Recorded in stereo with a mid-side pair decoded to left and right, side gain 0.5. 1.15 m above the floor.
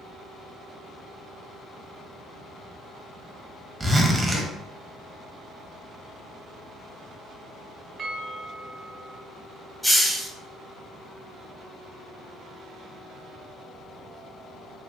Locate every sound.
3.8 s a zipper: 20° right, 0.8 m
8.0 s a bell: 35° right, 1.1 m
9.8 s a hiss: straight ahead, 0.7 m